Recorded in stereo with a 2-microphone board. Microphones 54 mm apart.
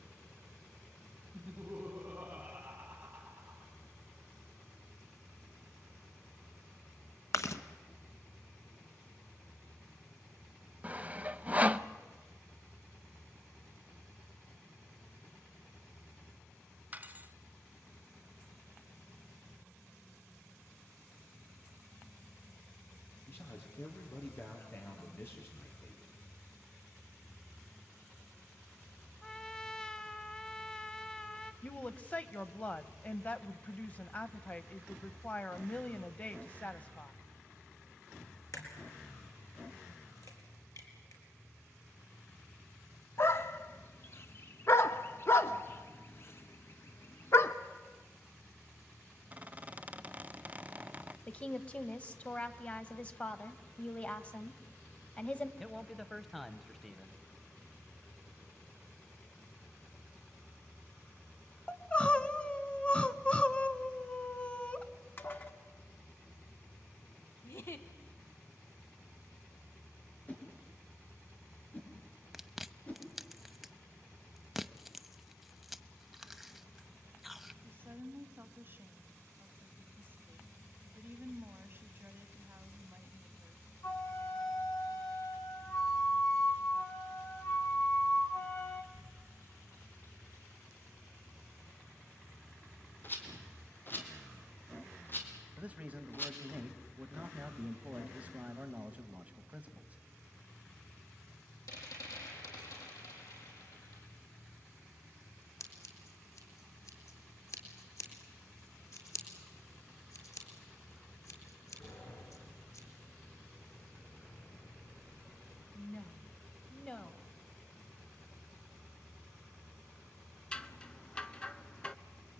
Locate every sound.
1.3 s laughter: 30° right (ahead or behind), 7 m
7.3 s chewing: 60° left (ahead or behind), 1.2 m
10.8 s sawing: 25° right (ahead or behind), 0.6 m
16.9 s cutlery clinking: 30° right (ahead or behind), 1.2 m
23.3 s a man speaking: 40° left (ahead or behind), 5 m
29.2 s a trumpet: 10° left (ahead or behind), 0.9 m
31.6 s a woman speaking: 25° left (ahead or behind), 1.0 m
38.5 s a crack: 80° left, 4 m
43.2 s a dog barking: 50° left (ahead or behind), 0.9 m
49.3 s a squeak: 25° right (ahead or behind), 0.5 m
51.3 s a woman speaking: 25° left (ahead or behind), 1.1 m
55.6 s a man speaking: centre (ahead or behind), 1.1 m
61.7 s crying: 20° left (ahead or behind), 1.0 m
65.2 s dishes clattering: 40° left (ahead or behind), 1.6 m
67.4 s a giggle: 45° left (ahead or behind), 1.3 m
70.3 s a whoosh: 25° left (ahead or behind), 4.5 m
72.3 s chewing: 5° right (ahead or behind), 0.8 m
77.6 s a woman speaking: 40° right (ahead or behind), 1.7 m
83.8 s a flute: 75° left (ahead or behind), 4.5 m
88.9 s a bird: 65° left (ahead or behind), 6.5 m
93.0 s a rattle: 35° left (ahead or behind), 3 m
95.6 s a man speaking: 30° right (ahead or behind), 1.4 m
101.7 s a rattle: 80° left, 7.5 m
105.6 s scissors: 70° left (ahead or behind), 3.5 m
111.8 s a sliding door: 65° left (ahead or behind), 9.5 m
115.7 s a woman speaking: 15° left (ahead or behind), 1.4 m
120.5 s scissors: 15° left (ahead or behind), 0.9 m